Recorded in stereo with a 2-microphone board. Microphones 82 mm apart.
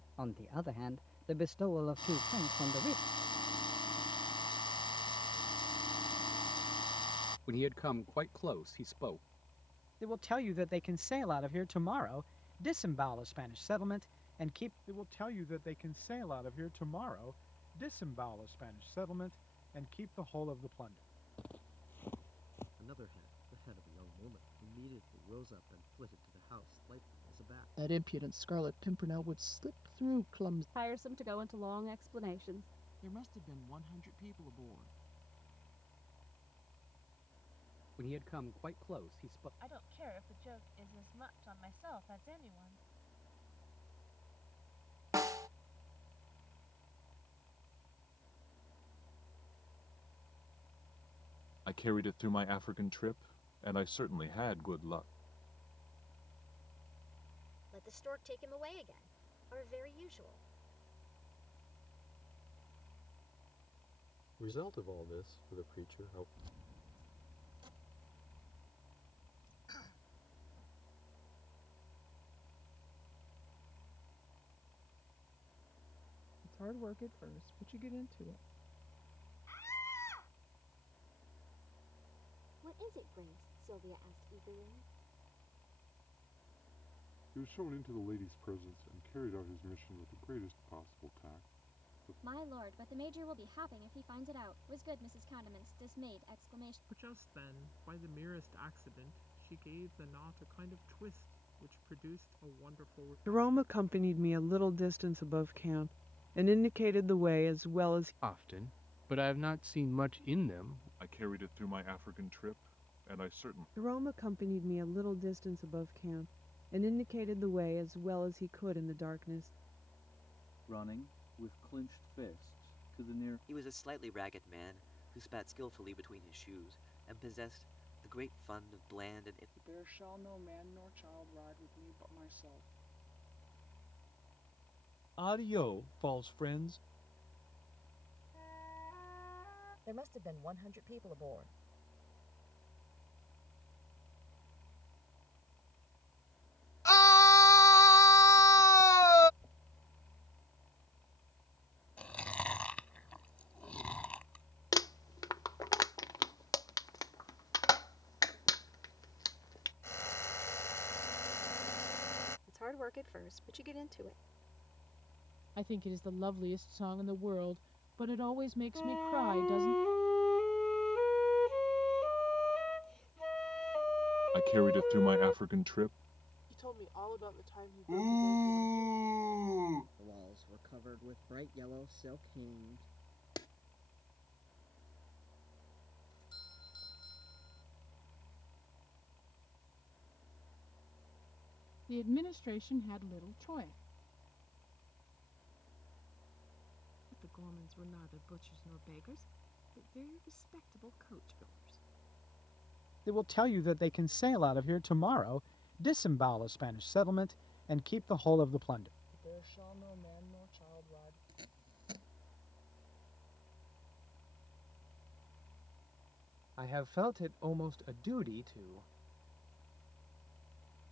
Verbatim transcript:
On the other hand, the bestowal of two francs on the rich. When he had come quite close, he spoke. They will tell you that they can sail out of here tomorrow, disembowel a Spanish settlement, and keep... They will tell you that they can sail out of here tomorrow, disembowel a Spanish settlement, and keep the whole of the plunder. Another head, the head of a young woman, immediately rose up and flitted to the house, lightly as a bat. That impudent Scarlet Pimpernel would slip through clumsy... Tiresome to go into long explanations. There must have been one hundred people aboard. When he had come quite close, he spoke. I don't care if the joke is as much on myself as anyone. I carried it through my African trip, and I certainly had good luck. Let the stork take him away again. Our very usual. Result of all this for the preacher, hope. It's hard work at first, but you get into it. What is it, Grace? Sylvia asked eagerly. He was shown into the lady's presence and carried out his mission with the greatest possible tact. My lord, but the Major will be hopping if he finds it out, was good Missus Coundiment's dismayed exclamation. But just then, by the merest accident, she gave the knot a kind of twist, which produced a wonderful... Jerome accompanied me a little distance above camp, and indicated the way as well as... Often, but I have not seen much in them. I carried it through my African trip, and I certainly... Jerome accompanied me a little distance above camp, and indicated the way as well as he could in the darkness. Running, with clenched fists, to the near... He was a slightly ragged man, who spat skillfully between his shoes, and possessed the great fund of bland and... There shall no man nor child ride with me but myself. Addio, false friends. There must have been one hundred people aboard. Hard work at first, but you get into it. I think it is the loveliest song in the world, but it always makes me cry, doesn't it? I carried it through my African trip. He told me all about the time he broke his ankle. The walls were covered with bright yellow silk hangings. The administration had little choice. But the Gormans were neither butchers nor beggars, but very respectable coach builders. They will tell you that they can sail out of here tomorrow, disembowel a Spanish settlement, and keep the whole of the plunder. There shall no man nor child ride. I have felt it almost a duty to...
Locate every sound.
0.2 s a man speaking: 10° right (ahead or behind)
2.0 s a drill: 75° left (ahead or behind)
7.5 s a man speaking: 45° left (ahead or behind)
10.0 s a man speaking: 10° right (ahead or behind)
14.9 s a man speaking: 20° left (ahead or behind)
21.4 s footsteps: 15° left (ahead or behind); by 22.7 s 30° left (ahead or behind)
22.8 s a man speaking: 80° right
27.8 s a woman speaking: 65° right (ahead or behind)
30.8 s a woman speaking: 45° right (ahead or behind)
33.0 s a woman speaking: 5° right (ahead or behind)
38.0 s a man speaking: 5° right (ahead or behind)
39.6 s a woman speaking: 20° right (ahead or behind)
45.1 s a snare drum: 45° right (ahead or behind)
51.7 s a man speaking: 70° left (ahead or behind)
57.7 s a woman speaking: 5° left (ahead or behind)
64.4 s a man speaking: 85° left
66.3 s keys jangling: 70° right (ahead or behind)
69.7 s a cough: 60° left (ahead or behind)
76.4 s a woman speaking: 20° left (ahead or behind)
79.5 s a scream: 35° left (ahead or behind)
82.6 s a woman speaking: 55° right (ahead or behind)
87.3 s a man speaking: 25° left (ahead or behind)
92.2 s a woman speaking: 65° right (ahead or behind)
96.9 s a woman speaking: 30° right (ahead or behind)
103.3 s a woman speaking: 25° right (ahead or behind)
108.2 s a man speaking: 15° right (ahead or behind)
111.0 s a man speaking: 25° right (ahead or behind)
113.8 s a woman speaking: 40° right (ahead or behind)
120.7 s a man speaking: 60° left (ahead or behind)
123.5 s a man speaking: 5° left (ahead or behind)
129.6 s a woman speaking: 20° right (ahead or behind)
135.2 s a man speaking: 70° left (ahead or behind)
138.3 s a flute: 30° left (ahead or behind)
139.9 s a woman speaking: 35° right (ahead or behind)
146.8 s a scream: 40° left (ahead or behind)
149.4 s knocking: 10° left (ahead or behind)
152.0 s chewing: 15° left (ahead or behind)
154.7 s crumpling: 50° left (ahead or behind)
159.8 s a drill: 35° left (ahead or behind)
162.5 s a woman speaking: centre (ahead or behind)
165.6 s a woman speaking: 75° right (ahead or behind)
168.8 s a flute: 10° left (ahead or behind)
174.3 s a man speaking: 80° right
176.5 s a woman speaking: 75° left (ahead or behind)
177.9 s a shout: 30° right (ahead or behind)
180.0 s a man speaking: 65° right (ahead or behind)
183.4 s a clap: 65° left (ahead or behind)
186.1 s a doorbell: 65° left (ahead or behind)
191.9 s a woman speaking: 60° left (ahead or behind)
197.1 s a woman speaking: 5° left (ahead or behind)
203.1 s a man speaking: 65° left (ahead or behind)
209.1 s a woman speaking: 90° left
211.3 s tape being pulled: 70° right (ahead or behind)
216.6 s a man speaking: 60° right (ahead or behind)